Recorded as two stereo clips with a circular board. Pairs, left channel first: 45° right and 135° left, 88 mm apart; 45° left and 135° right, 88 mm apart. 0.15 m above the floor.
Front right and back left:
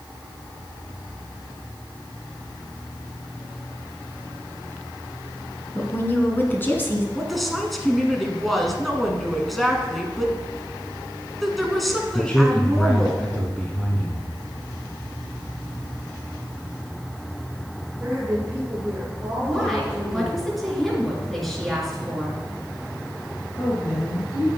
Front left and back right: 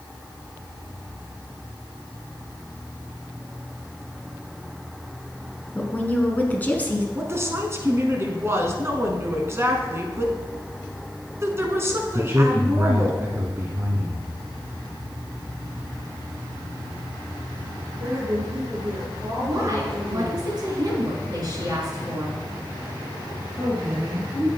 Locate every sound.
5.8 s a woman speaking: 5° right, 1.3 m
7.2 s a woman speaking: 135° right, 1.2 m
12.1 s a man speaking: 115° right, 1.2 m
18.0 s a woman speaking: 160° right, 1.9 m
19.4 s a woman speaking: 135° right, 2.5 m
23.6 s a woman speaking: 70° right, 2.5 m